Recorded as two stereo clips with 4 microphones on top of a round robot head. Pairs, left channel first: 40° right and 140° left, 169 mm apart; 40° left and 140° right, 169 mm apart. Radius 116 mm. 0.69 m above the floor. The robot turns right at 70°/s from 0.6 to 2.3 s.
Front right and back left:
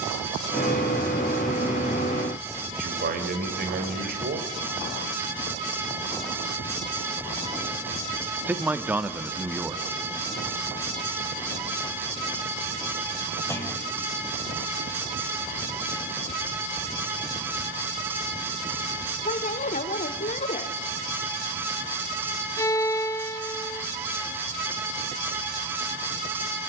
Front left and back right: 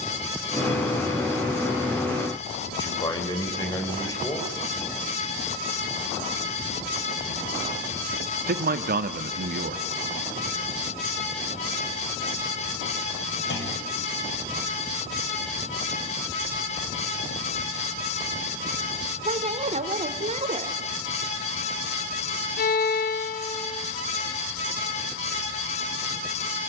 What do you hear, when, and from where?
2.7 s a man speaking: 110° left, 4.5 m
8.5 s a man speaking: 140° right, 1.6 m
13.5 s a clunk: 35° left, 4.5 m
19.2 s a woman speaking: 90° right, 2 m
22.6 s a violin: 30° left, 1.9 m